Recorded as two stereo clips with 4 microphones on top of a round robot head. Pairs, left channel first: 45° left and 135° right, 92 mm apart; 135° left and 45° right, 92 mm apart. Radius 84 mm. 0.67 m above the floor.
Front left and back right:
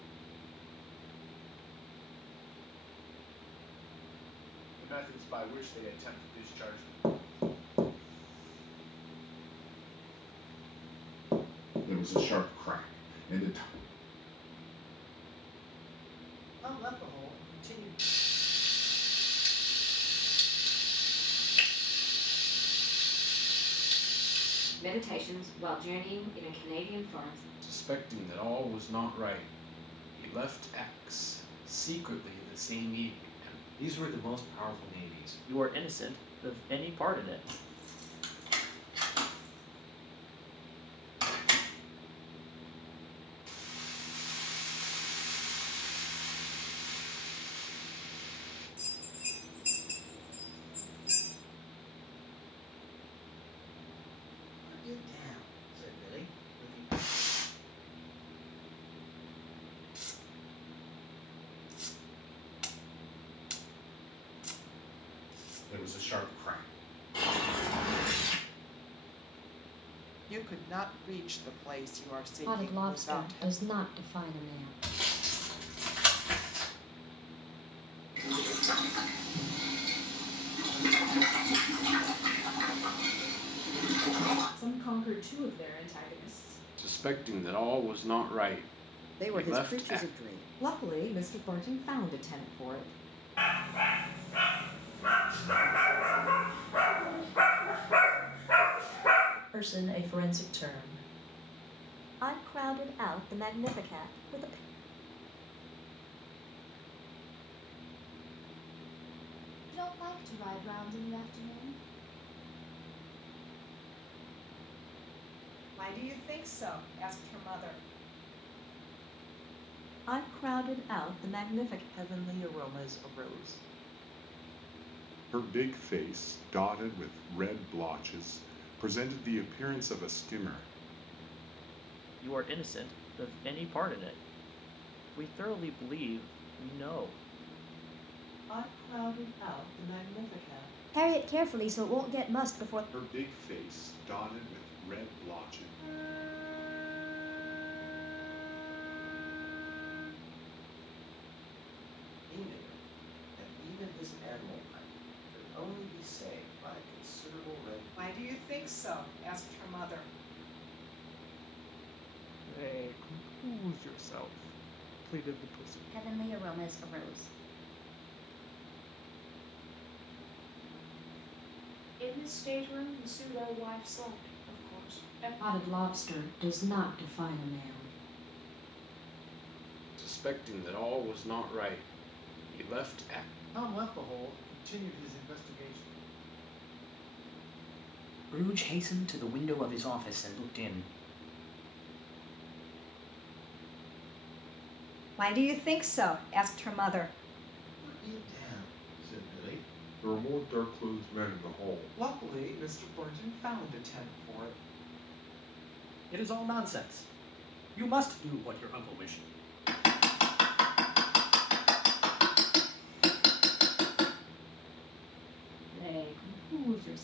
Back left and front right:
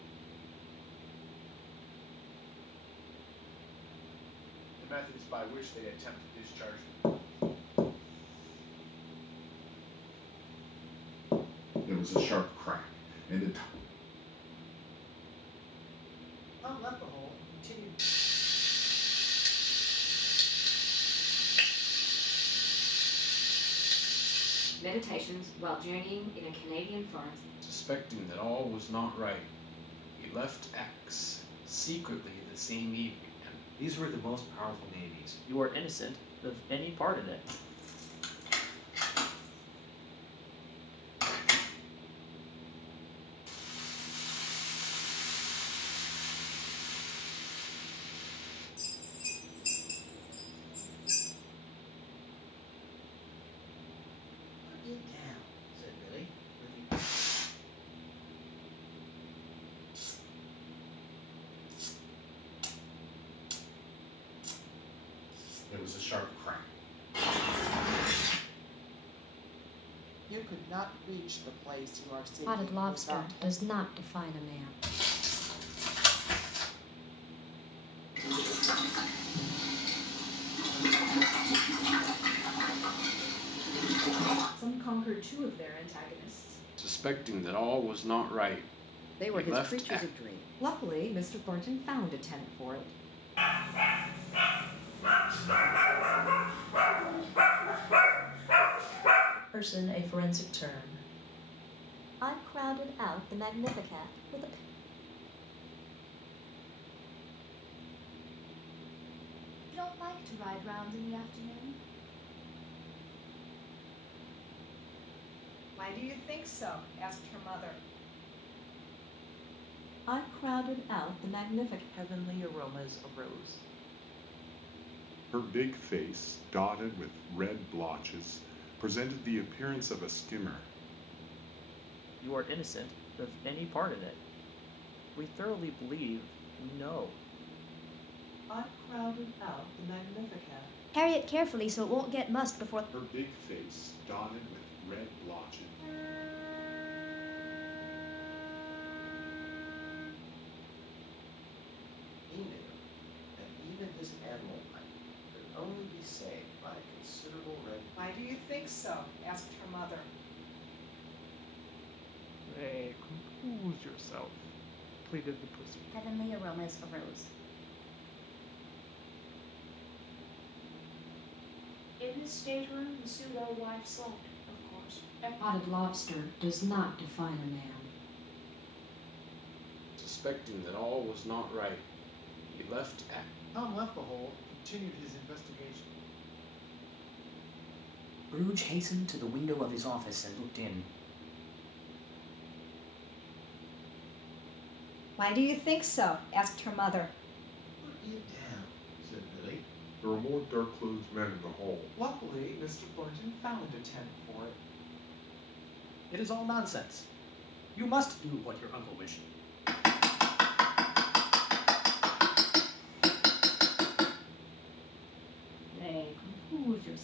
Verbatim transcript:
The methods by which they attempt to discharge There was a sharp crack, and the top Tom left the hole and continued. Meditations while journeying in a Canadian forest. Suspecting that all was not right, he left X secretly the same evening. These were the most powerful navies. You are innocent of any part in it. There was a sharp crack. You could not reach the place you are seeking. Spotted lobster does not define a man. Some conquered two of their antagonists. Suspecting that all was not right. They were his creatures of dream. Luckily, Mister Thornton found a tenant for it. Person, a forensic term. I crowded out the Magnificat with a... You don't like to ride round in the afternoon? Why do you think so? Asked her mother. I crowded out the Magnificat. Heavenly aromas arose. Her big face, dotted with red blotches, presented the appearance of a skimmer. You are innocent of any part in it. We thoroughly believe we know. I crowded out the Magnificat. Carry it carefully so it won't get mussed before... Her big face, dotted with red blotches. He knew that even this animal life could only be saved by a considerable rate. Why do you think so? Asked her mother. Ray, compose yourself, pleaded the pussy. Heavenly aromas arose. In this stateroom, the pseudo-wife slept, of course. Spotted lobster does not define a man. Suspecting that all was not right, he left X. Tom left the hole and continued his investigation. Scrooge hastened to the window of his office and looked in. Why do you think so? Asked her mother. Put you down, said Billy. There were more dark-clothed men in the hall. Luckily, Mister Thornton found a tenant for it. It is all nonsense. You must do what your uncle wished. Hey, compose yourself.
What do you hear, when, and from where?
4.8 s a man speaking: 105° left, 2.5 m
7.0 s knocking: 175° left, 0.6 m
11.9 s a man speaking: 55° left, 1.8 m
13.7 s a thud: 140° left, 3 m
16.6 s a man speaking: 160° left, 3 m
18.0 s frying: 85° left, 2 m
24.8 s a woman speaking: 175° left, 3 m
27.6 s a man speaking: straight behind, 1.3 m
33.8 s a man speaking: 85° left, 1.6 m
35.5 s a man speaking: 170° left, 0.9 m
37.5 s keys jangling: 170° right, 1.2 m
43.5 s keys jangling: 125° left, 1.4 m
48.8 s a bell: 155° left, 1.4 m
54.6 s a man speaking: 145° left, 3 m
56.9 s a hiss: 170° left, 2.5 m
60.0 s tearing paper: 55° right, 0.7 m
65.7 s a man speaking: 110° left, 2.5 m
67.1 s a whoosh: 90° left, 1.7 m
70.3 s a woman speaking: 45° right, 0.7 m
72.5 s a woman speaking: 130° right, 0.7 m
74.8 s sawing: 150° left, 1.7 m
78.2 s boiling: 175° right, 1.9 m
84.6 s a woman speaking: 65° left, 1.3 m
86.8 s a man speaking: 100° right, 0.7 m
89.2 s a man speaking: 165° right, 0.5 m
90.6 s a woman speaking: 55° left, 0.7 m
93.4 s a dog barking: 115° left, 0.8 m
99.5 s a woman speaking: straight behind, 1.4 m
102.2 s a woman speaking: 80° right, 0.7 m
103.7 s a thud: 85° left, 2 m
109.7 s a woman speaking: 30° left, 0.9 m
115.8 s a woman speaking: 155° right, 1.2 m
120.1 s a woman speaking: 130° left, 0.9 m
121.9 s a woman speaking: 100° right, 0.7 m
125.3 s a man speaking: 90° right, 0.6 m
132.2 s a man speaking: 110° left, 0.5 m
138.5 s a woman speaking: 85° left, 1.5 m
140.9 s a woman speaking: 135° right, 0.5 m
142.9 s a man speaking: 135° left, 1.4 m
145.8 s a flute: 175° right, 1.6 m
152.3 s a man speaking: 165° left, 2.5 m
157.9 s a woman speaking: 145° left, 2 m
162.5 s a woman speaking: 70° left, 0.5 m
165.9 s a woman speaking: 170° left, 0.7 m
172.0 s a woman speaking: 145° left, 2.5 m
175.4 s a woman speaking: 160° left, 1.5 m
180.0 s a man speaking: 55° right, 0.7 m
183.5 s a man speaking: 165° left, 1.4 m
188.3 s a man speaking: 20° right, 0.7 m
195.2 s a woman speaking: 150° left, 0.8 m
197.8 s a man speaking: 125° left, 3 m
200.0 s a man speaking: 80° left, 1.6 m
202.0 s a woman speaking: 145° left, 2 m
206.1 s a man speaking: 170° left, 1.0 m
209.7 s hammering: 75° left, 1.8 m
215.7 s a woman speaking: 160° right, 1.3 m